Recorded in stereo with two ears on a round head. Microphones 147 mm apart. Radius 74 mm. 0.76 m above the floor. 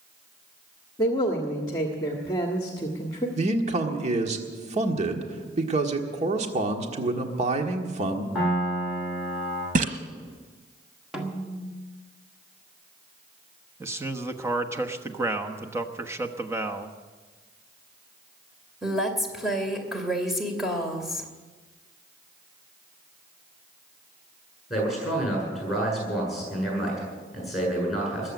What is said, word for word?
They willingly take their pens to contribute. The income is funded because it corresponds to an abiding fund. As soon as the car touched the ground, the doctor shut the valve. Let's play Gracie Galls. They were strong enough to rise once in their might and say they would not have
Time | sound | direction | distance
1.0 | a man speaking | 25° left (ahead or behind) | 1.4 m
3.4 | a man speaking | 45° right (ahead or behind) | 1.7 m
8.3 | a piano | 5° right (ahead or behind) | 7.5 m
9.8 | a splash | 50° right (ahead or behind) | 1.1 m
11.1 | a snare drum | 5° right (ahead or behind) | 1.8 m
13.8 | a man speaking | 15° right (ahead or behind) | 1.2 m
18.8 | a woman speaking | centre (ahead or behind) | 2.5 m
24.7 | a man speaking | centre (ahead or behind) | 8 m